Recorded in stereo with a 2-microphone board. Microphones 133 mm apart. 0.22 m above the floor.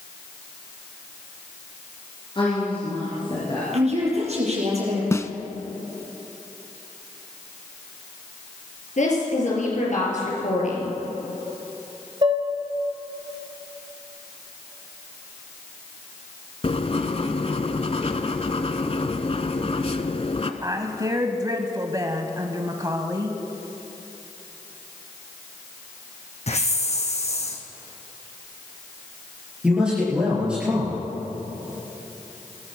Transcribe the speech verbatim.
I was not said that. I'm here to fetch you, she answered. This is a LibriVox recording. I fared dreadful bad under Macaulay. You must get well and strong.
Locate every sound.
2.4 s a woman speaking: 35° left (ahead or behind), 4.5 m
3.7 s a woman speaking: 50° right (ahead or behind), 5 m
5.1 s a snare drum: 20° left (ahead or behind), 0.7 m
9.0 s a woman speaking: 55° left (ahead or behind), 5.5 m
12.2 s dishes clattering: 35° right (ahead or behind), 1.7 m
16.6 s writing: 45° left (ahead or behind), 0.8 m
20.6 s a woman speaking: 25° right (ahead or behind), 1.0 m
26.5 s a hiss: 50° left (ahead or behind), 1.8 m
29.6 s a man speaking: 5° right (ahead or behind), 5.5 m